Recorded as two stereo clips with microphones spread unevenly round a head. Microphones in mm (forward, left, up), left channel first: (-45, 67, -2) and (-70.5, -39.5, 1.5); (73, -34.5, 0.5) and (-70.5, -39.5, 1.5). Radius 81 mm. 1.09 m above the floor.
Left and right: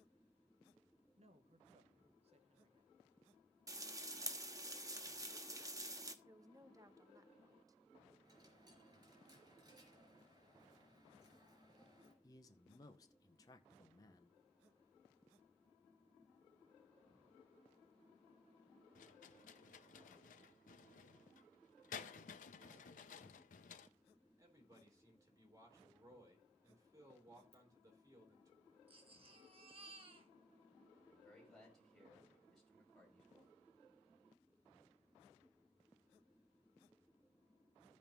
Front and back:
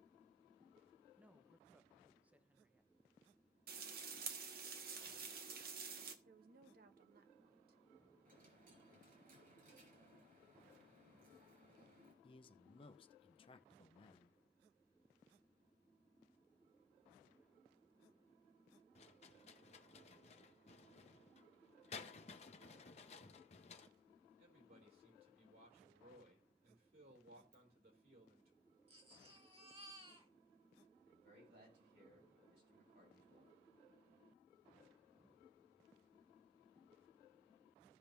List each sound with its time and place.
1.2 s a woman speaking: 100° right, 0.9 m
3.7 s frying: 160° right, 1.2 m
6.2 s a woman speaking: 160° right, 0.9 m
8.2 s a dropped coin: 155° right, 4 m
12.2 s a man speaking: 35° left, 0.7 m
18.9 s a rattle: 60° left, 0.6 m
24.4 s a man speaking: 165° right, 3.5 m
27.5 s a ringtone: 155° left, 3.5 m
28.9 s a baby crying: 130° right, 2 m
31.1 s a man speaking: 165° left, 6 m